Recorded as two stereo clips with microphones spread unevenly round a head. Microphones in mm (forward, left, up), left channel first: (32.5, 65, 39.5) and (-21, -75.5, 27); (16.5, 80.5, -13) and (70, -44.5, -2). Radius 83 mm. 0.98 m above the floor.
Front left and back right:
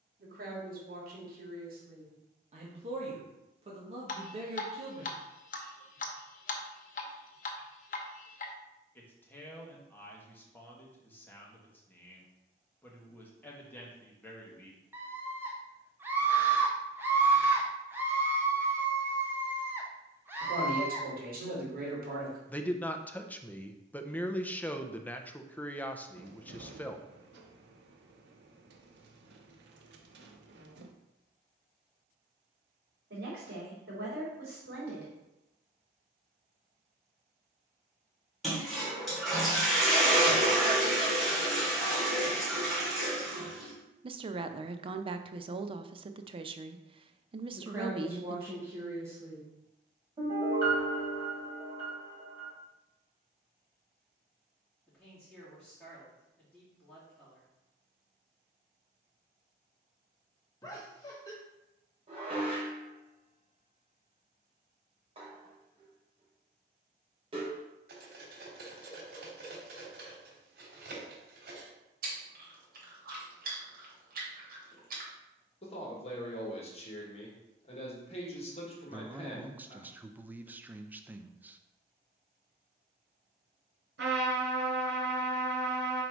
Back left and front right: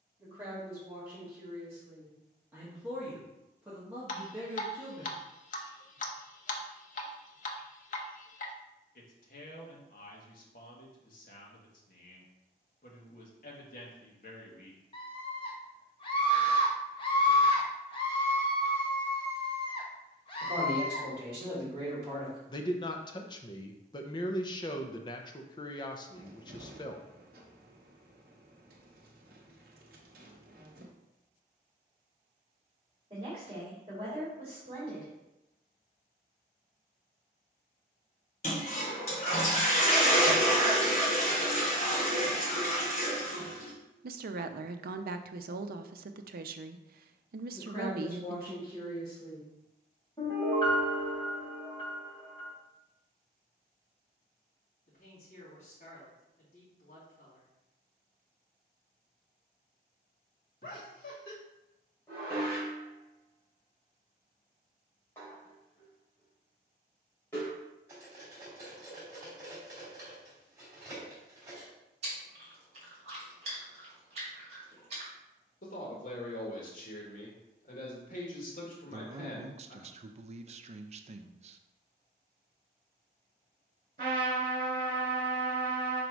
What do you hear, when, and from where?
0.2 s a woman speaking: 145° right, 3 m
2.5 s a man speaking: 145° right, 1.5 m
4.1 s dripping: 100° left, 0.8 m
8.9 s a man speaking: 150° left, 1.4 m
14.9 s a scream: 175° left, 0.7 m
20.4 s a man speaking: 135° right, 3 m
22.5 s a man speaking: 150° left, 0.5 m
26.1 s a cupboard door: 105° right, 0.8 m
33.1 s a woman speaking: 130° right, 3 m
38.4 s a toilet flushing: 160° left, 2 m
44.0 s a woman speaking: 60° right, 0.5 m
47.5 s a woman speaking: straight behind, 1.3 m
50.2 s a piano: 175° right, 3.5 m
54.9 s a man speaking: 155° left, 2.5 m
60.6 s laughter: 140° left, 2 m
62.1 s dishes clattering: 170° right, 2.5 m
67.9 s cutlery clinking: 140° right, 3 m
72.0 s chewing: 120° right, 2.5 m
75.6 s a man speaking: 115° left, 1.7 m
78.9 s a man speaking: 40° right, 0.6 m
84.0 s a trumpet: 110° right, 2.5 m